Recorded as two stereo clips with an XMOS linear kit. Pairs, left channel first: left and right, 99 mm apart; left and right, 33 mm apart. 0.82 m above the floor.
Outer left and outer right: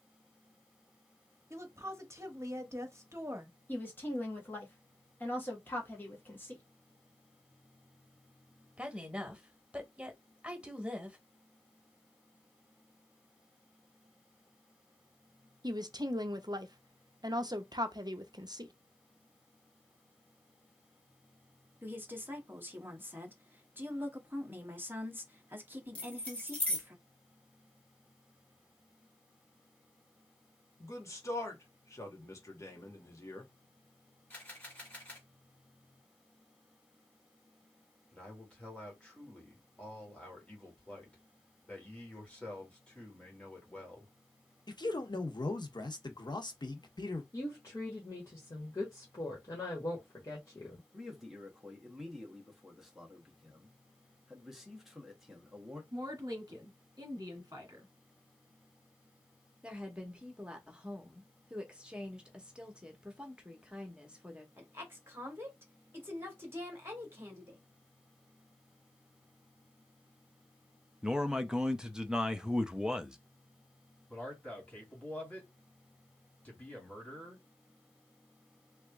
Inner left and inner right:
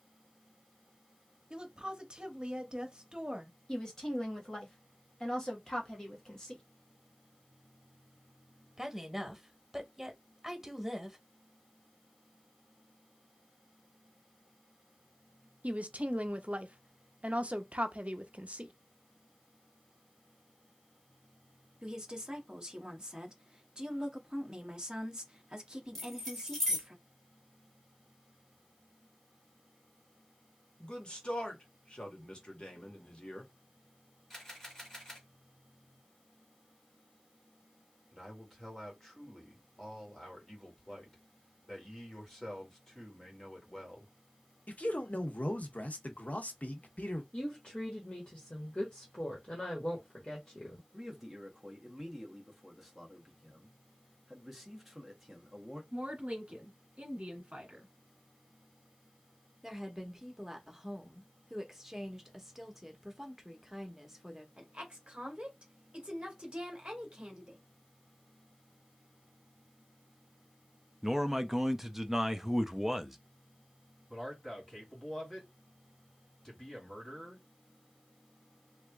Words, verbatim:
You look positively at death's door. He was tingling with life, and also top-heavy with conceit. Badly enough, but yet I do live. He was tingling with life, and also top-heavy with conceit. To his disciples he once said, "Do you look upon me, my sons, as keeping anything secret from..." "Good start," shouted Mister Damon in his ear. "And I will tell out truly all our evil plight, that ye yourselves too may know it well." "If you don't know Rosebreast the Grosbeak, Peter..." "You've treated me to some good sport, and I won't forget you." Three of the Iroquois, immediately before the slaughter began, had received from Etienne a war... Mort Lincoln, Indian fighter. There had been people at the home who exchanged a stilted, perfunctory kindness for their... An ex-convict? It's enough to damn any candidate. Nor am I going to deny who it was. But art thou capable of it? To be a murderer?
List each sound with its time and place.
1.5 s a woman speaking: 30° right (ahead or behind), 0.9 m
3.7 s a woman speaking: 20° left (ahead or behind), 1.3 m
8.8 s a woman speaking: 10° right (ahead or behind), 1.2 m
15.6 s a woman speaking: 45° right (ahead or behind), 0.6 m
21.8 s a woman speaking: 20° right (ahead or behind), 0.9 m
25.9 s keys jangling: 15° left (ahead or behind), 1.9 m
30.8 s a man speaking: 30° left (ahead or behind), 1.3 m
34.3 s a camera shutter: 15° left (ahead or behind), 1.9 m
38.1 s a man speaking: 10° left (ahead or behind), 2.0 m
44.7 s a man speaking: 45° left (ahead or behind), 0.8 m
47.3 s a woman speaking: 30° left (ahead or behind), 1.4 m
50.9 s a man speaking: 5° right (ahead or behind), 1.1 m
55.9 s a woman speaking: 35° right (ahead or behind), 2.0 m
59.6 s a woman speaking: 10° right (ahead or behind), 1.0 m
64.6 s a woman speaking: 25° right (ahead or behind), 1.7 m
71.0 s a man speaking: 10° right (ahead or behind), 0.5 m
74.1 s a man speaking: 15° left (ahead or behind), 2 m